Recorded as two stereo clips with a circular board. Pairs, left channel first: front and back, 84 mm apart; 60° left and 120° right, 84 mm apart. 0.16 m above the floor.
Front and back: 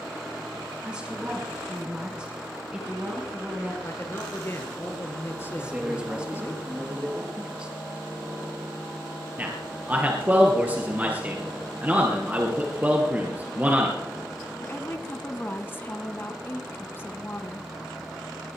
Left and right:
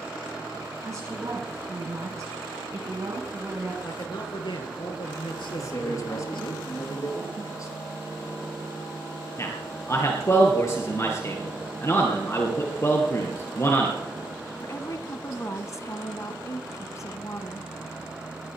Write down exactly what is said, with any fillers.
As to what, you might, if you want to really act like a don't forget all of the next step. Now, I have twelve horses in my stable, and on them I will put twelve grooms, one on each.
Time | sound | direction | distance
0.8 | a woman speaking | 110° right | 1.9 m
3.8 | a man speaking | 60° left | 3 m
5.5 | a man speaking | 105° left | 3.5 m
9.4 | a man speaking | 110° left | 3 m
14.6 | a woman speaking | 45° left | 1.4 m